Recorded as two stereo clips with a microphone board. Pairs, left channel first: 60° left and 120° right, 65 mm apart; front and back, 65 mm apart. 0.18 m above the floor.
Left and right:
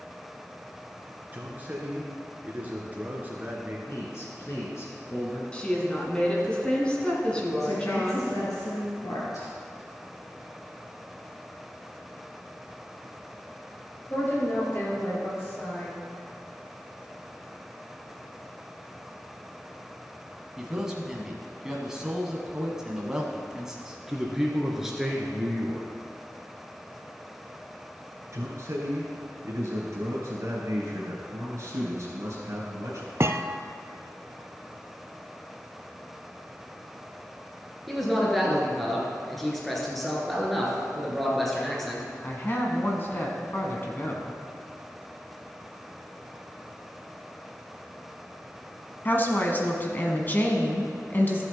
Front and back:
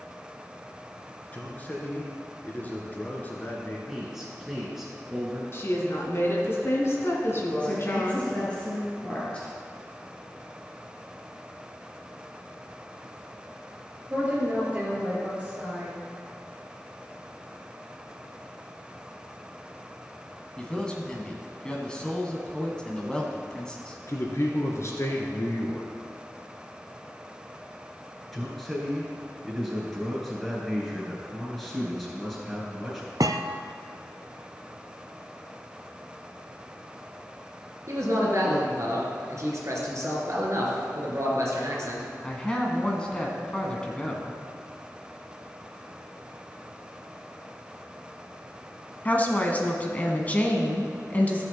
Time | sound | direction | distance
1.3 | a man speaking | 60° right | 2 m
3.9 | a man speaking | 95° left | 2.5 m
5.5 | a woman speaking | 5° right | 2.0 m
7.6 | a woman speaking | 70° left | 2.5 m
14.1 | a woman speaking | 115° left | 3.5 m
20.6 | a man speaking | 55° right | 1.1 m
24.1 | a man speaking | 40° right | 2 m
28.3 | a man speaking | 90° right | 3.5 m
33.2 | a thud | 170° right | 0.6 m
37.9 | a man speaking | 145° left | 2.5 m
42.2 | a man speaking | 60° left | 1.6 m
49.0 | a woman speaking | 35° left | 1.3 m